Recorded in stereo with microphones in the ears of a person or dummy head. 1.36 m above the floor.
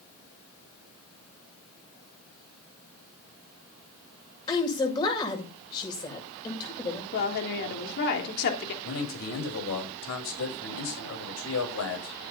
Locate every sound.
4.5 s a woman speaking: 25° left (ahead or behind), 6 m
7.1 s a woman speaking: 55° left (ahead or behind), 3 m
8.8 s a man speaking: 70° left (ahead or behind), 8.5 m